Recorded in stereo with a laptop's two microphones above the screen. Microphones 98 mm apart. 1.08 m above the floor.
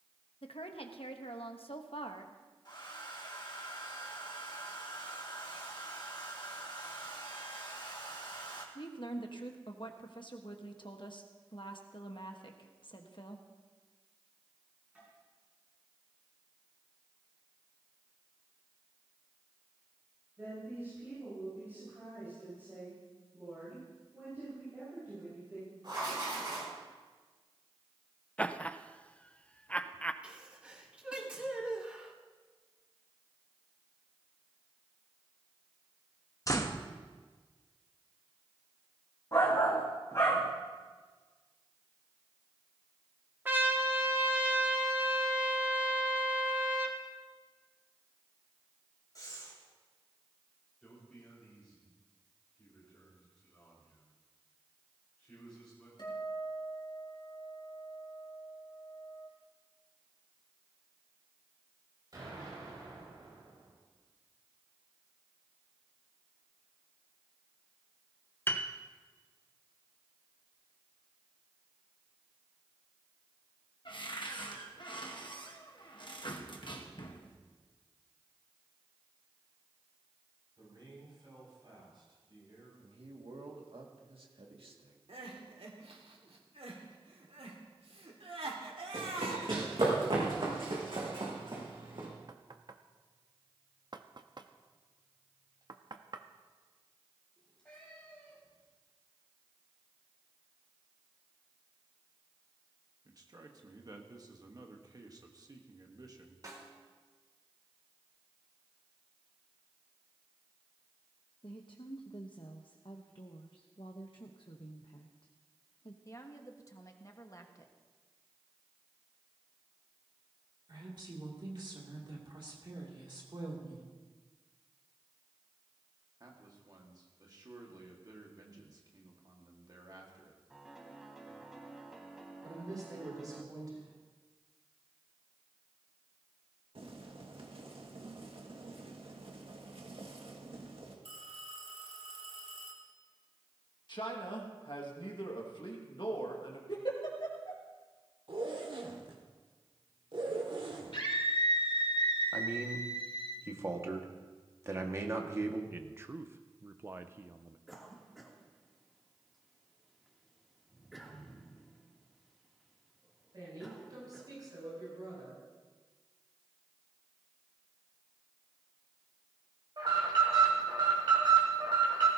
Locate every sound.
0.4 s a woman speaking: 75° left (ahead or behind), 1.0 m
2.6 s a hair dryer: 50° left (ahead or behind), 1.8 m
8.8 s a woman speaking: 55° left (ahead or behind), 1.2 m
14.9 s tapping: 15° right (ahead or behind), 6.5 m
20.4 s a woman speaking: 20° right (ahead or behind), 7 m
25.8 s writing: 50° right (ahead or behind), 5.5 m
28.4 s laughter: 15° left (ahead or behind), 0.5 m
30.2 s a sneeze: 15° right (ahead or behind), 4 m
36.5 s a door slam: 35° left (ahead or behind), 0.7 m
39.3 s a shout: 30° left (ahead or behind), 1.5 m
43.5 s a trumpet: 20° right (ahead or behind), 1.4 m
49.1 s breathing: 40° left (ahead or behind), 2.5 m
50.8 s a man speaking: 10° left (ahead or behind), 4.5 m
56.0 s a guitar: 55° left (ahead or behind), 3 m
62.1 s an explosion: 45° right (ahead or behind), 5 m
68.5 s a piano: 20° left (ahead or behind), 0.9 m
73.8 s a cupboard door: 55° left (ahead or behind), 1.1 m
80.6 s a man speaking: 60° right (ahead or behind), 6 m
82.8 s a man speaking: 75° right (ahead or behind), 2.0 m
85.1 s crying: 80° right, 1.8 m
88.9 s running footsteps: 80° right, 5.5 m; by 92.1 s 60° right (ahead or behind), 4 m
92.3 s knocking: 50° right (ahead or behind), 0.7 m
97.4 s a cat meowing: 15° left (ahead or behind), 3.5 m
103.0 s a man speaking: 40° right (ahead or behind), 1.2 m
106.4 s a snare drum: 40° right (ahead or behind), 2.5 m
111.4 s a woman speaking: 60° left (ahead or behind), 0.9 m
116.0 s a woman speaking: 35° left (ahead or behind), 1.4 m
120.7 s a woman speaking: 50° right (ahead or behind), 2.5 m
126.2 s a man speaking: 40° right (ahead or behind), 1.7 m
130.5 s a piano: 5° right (ahead or behind), 1.4 m
132.4 s a man speaking: 40° right (ahead or behind), 6.5 m
136.8 s boiling: 70° right (ahead or behind), 1.7 m
141.1 s a phone ringing: 80° right, 2.5 m
143.9 s a man speaking: 55° left (ahead or behind), 1.7 m
146.7 s a giggle: 55° left (ahead or behind), 3 m
148.3 s a zipper: 65° right (ahead or behind), 1.8 m
150.9 s a scream: 70° left (ahead or behind), 4.5 m
152.3 s a man speaking: 30° right (ahead or behind), 1.7 m
155.7 s a man speaking: 25° right (ahead or behind), 0.7 m
157.7 s a cough: centre (ahead or behind), 2.5 m
163.3 s a woman speaking: 40° right (ahead or behind), 7.5 m
169.8 s an alarm: 55° right (ahead or behind), 3.5 m